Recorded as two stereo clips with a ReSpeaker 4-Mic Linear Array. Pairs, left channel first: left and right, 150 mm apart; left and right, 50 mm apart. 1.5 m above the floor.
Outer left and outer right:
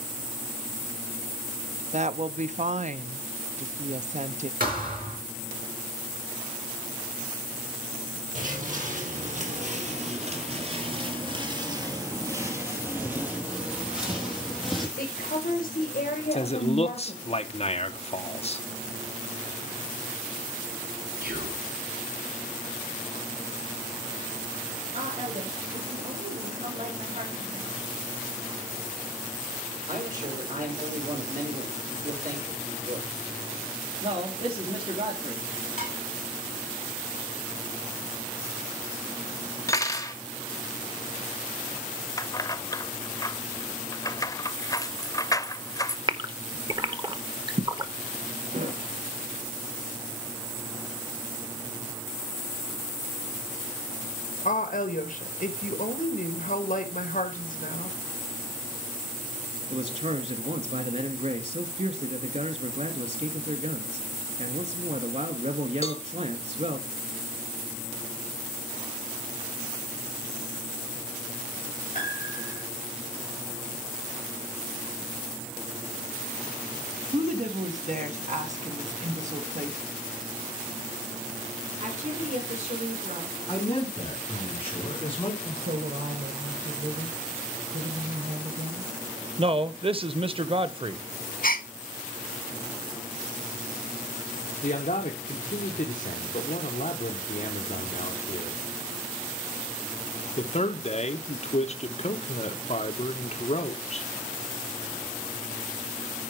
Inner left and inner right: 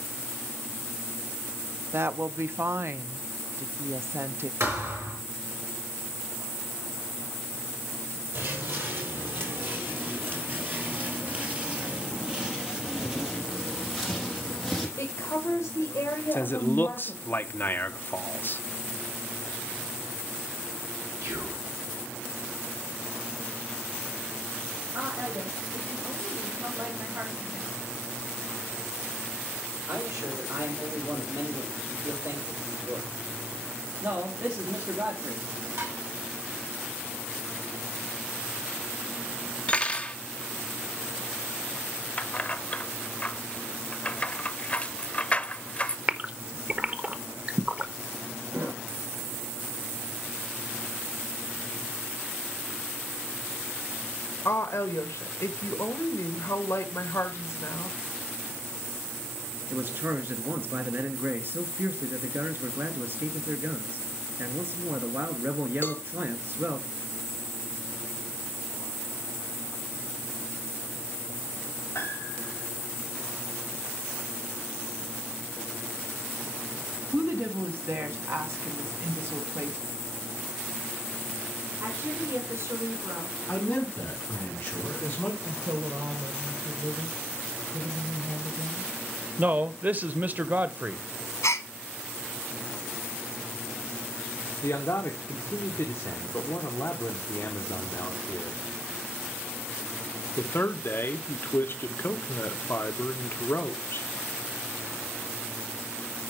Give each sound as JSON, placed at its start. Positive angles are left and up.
{"t": 1.9, "sound": "a woman speaking", "side_deg": -55, "distance_m": 0.5}
{"t": 4.6, "sound": "a thud", "side_deg": -75, "distance_m": 5.0}
{"t": 8.3, "sound": "footsteps", "side_deg": -60, "distance_m": 3.0}
{"t": 15.0, "sound": "a woman speaking", "side_deg": 70, "distance_m": 1.4}
{"t": 16.3, "sound": "a man speaking", "side_deg": 45, "distance_m": 0.9}
{"t": 21.2, "sound": "whispering", "side_deg": -80, "distance_m": 2.5}
{"t": 24.9, "sound": "a woman speaking", "side_deg": -75, "distance_m": 2.5}
{"t": 29.9, "sound": "a man speaking", "side_deg": -75, "distance_m": 5.5}
{"t": 34.0, "sound": "a man speaking", "side_deg": -70, "distance_m": 3.0}
{"t": 35.8, "sound": "dishes clattering", "side_deg": -85, "distance_m": 5.0}
{"t": 39.7, "sound": "cutlery clinking", "side_deg": 20, "distance_m": 1.0}
{"t": 42.2, "sound": "keys jangling", "side_deg": 25, "distance_m": 0.5}
{"t": 46.1, "sound": "a gasp", "side_deg": -30, "distance_m": 0.7}
{"t": 48.5, "sound": "a thud", "side_deg": -75, "distance_m": 4.5}
{"t": 54.5, "sound": "a woman speaking", "side_deg": 65, "distance_m": 1.7}
{"t": 59.7, "sound": "a man speaking", "side_deg": -55, "distance_m": 1.9}
{"t": 65.8, "sound": "a cowbell", "side_deg": 40, "distance_m": 0.8}
{"t": 72.0, "sound": "a piano", "side_deg": 60, "distance_m": 3.5}
{"t": 77.1, "sound": "a woman speaking", "side_deg": -55, "distance_m": 1.6}
{"t": 81.8, "sound": "a woman speaking", "side_deg": -70, "distance_m": 4.5}
{"t": 83.5, "sound": "a man speaking", "side_deg": 15, "distance_m": 4.5}
{"t": 85.4, "sound": "a woman speaking", "side_deg": -75, "distance_m": 1.9}
{"t": 89.4, "sound": "a man speaking", "side_deg": -40, "distance_m": 0.7}
{"t": 91.4, "sound": "a gasp", "side_deg": 80, "distance_m": 1.2}
{"t": 94.6, "sound": "a man speaking", "side_deg": 60, "distance_m": 1.1}
{"t": 100.4, "sound": "a man speaking", "side_deg": 50, "distance_m": 1.0}